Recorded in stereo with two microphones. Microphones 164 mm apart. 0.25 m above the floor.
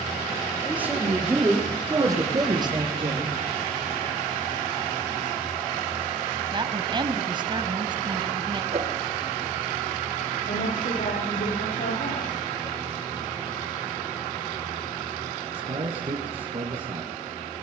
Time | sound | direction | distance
0.7 | a man speaking | 5° right (ahead or behind) | 6.5 m
6.5 | a woman speaking | 30° right (ahead or behind) | 1.6 m
8.7 | a whoosh | 40° right (ahead or behind) | 5.5 m
10.5 | a woman speaking | 70° left (ahead or behind) | 9.5 m
15.5 | a man speaking | 50° right (ahead or behind) | 4.5 m